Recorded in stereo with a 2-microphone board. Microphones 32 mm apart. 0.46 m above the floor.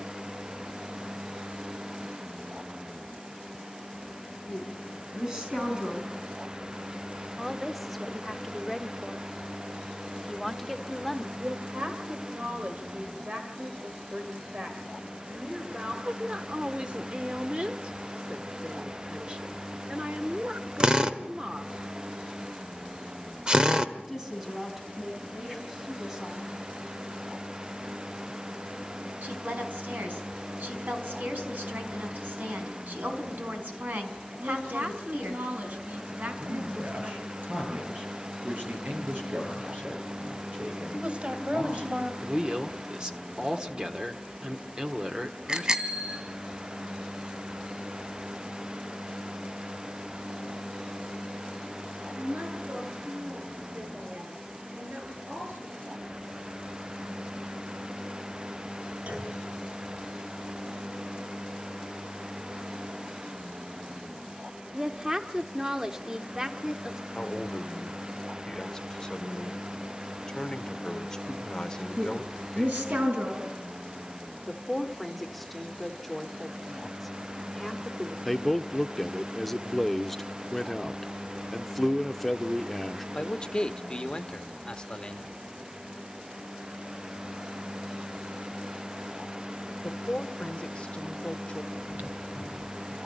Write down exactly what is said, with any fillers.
You, you scoundrel. All this is what you have to be ready for. If you want to get through London, you'll have to acknowledge the exactness of certain facts. Your mouth is not always an ailment, said Stanley harshly, and I am not going to lie. Distance are out to commit racial suicide. She fled upstairs. She felt scarcely strength enough to stand. She opened the door and sprang, half dead with fear. Knowledge the exactness of confidence, which the English governor said taken. We will start early tomorrow. Leo is altogether an illiterate person. We have had to acknowledge the exactness of... How old are you? He asked suddenly, turning to her and scrutinizing the delicate face. You scoundrel. The four friends exchanged a joyful glance. Half of the... They both looked at it as it blazed, went out, and flew in a feathery ash. By which gate do you enter? Asked Lavena. The four friends exchanged a joyful glance.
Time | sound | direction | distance
4.5 | a woman speaking | 20° right (ahead or behind) | 5 m
7.4 | a woman speaking | centre (ahead or behind) | 0.9 m
11.4 | a woman speaking | 45° right (ahead or behind) | 2.5 m
16.1 | a woman speaking | 35° right (ahead or behind) | 0.8 m
20.8 | a drill | 25° right (ahead or behind) | 1.2 m
24.0 | a woman speaking | 10° right (ahead or behind) | 4.5 m
29.2 | a woman speaking | 70° right (ahead or behind) | 4.5 m
34.4 | a woman speaking | 65° right (ahead or behind) | 4 m
36.4 | a man speaking | 55° right (ahead or behind) | 7 m
40.9 | a woman speaking | 40° right (ahead or behind) | 3 m
42.2 | a man speaking | 30° right (ahead or behind) | 1.3 m
45.5 | a bicycle bell | 30° right (ahead or behind) | 2 m
52.1 | a woman speaking | 65° right (ahead or behind) | 8.5 m
59.1 | a clunk | 65° right (ahead or behind) | 7 m
64.7 | a woman speaking | 20° right (ahead or behind) | 0.9 m
67.2 | a man speaking | 20° left (ahead or behind) | 1.5 m
72.0 | a woman speaking | 80° right | 6 m
74.5 | a woman speaking | 5° left (ahead or behind) | 1.4 m
78.2 | a man speaking | 5° left (ahead or behind) | 0.8 m
83.1 | a man speaking | 25° left (ahead or behind) | 1.0 m
89.8 | a woman speaking | 35° left (ahead or behind) | 1.6 m
91.7 | chewing | 55° right (ahead or behind) | 2.5 m